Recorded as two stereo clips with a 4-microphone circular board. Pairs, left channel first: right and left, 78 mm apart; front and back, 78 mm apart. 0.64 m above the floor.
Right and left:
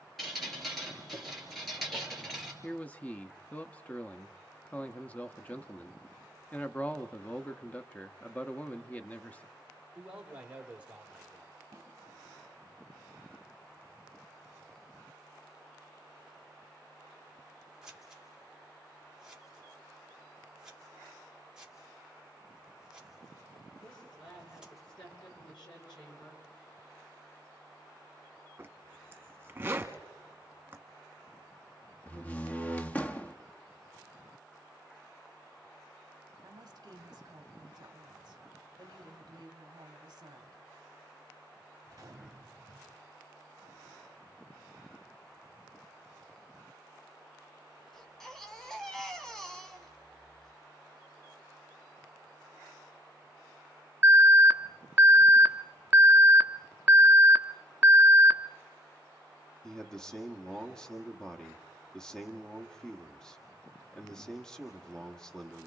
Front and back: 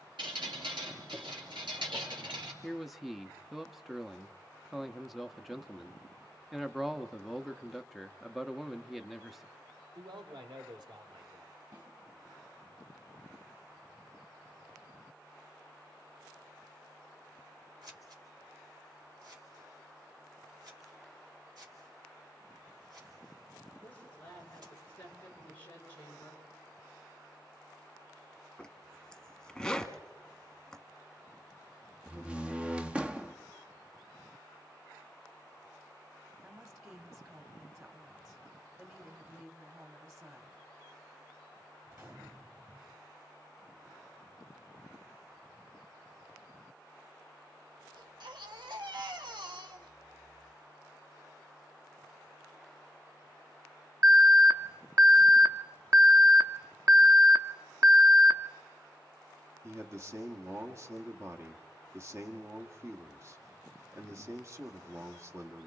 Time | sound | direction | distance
0.2 | dripping | 175° right | 3.5 m
2.6 | a man speaking | 95° right | 0.6 m
9.9 | a man speaking | 165° left | 2 m
11.7 | a snare drum | 145° left | 3 m
17.8 | scissors | 170° left | 2.5 m
23.8 | a woman speaking | 70° right | 7 m
28.6 | a zipper | 70° left | 1.2 m
32.1 | a door slam | 125° right | 0.7 m
36.4 | a woman speaking | 125° left | 1.3 m
41.9 | a gunshot | 135° left | 2 m
47.9 | a baby crying | 175° right | 1.7 m
54.0 | an alarm | 150° left | 0.6 m
59.6 | a man speaking | 165° right | 1.4 m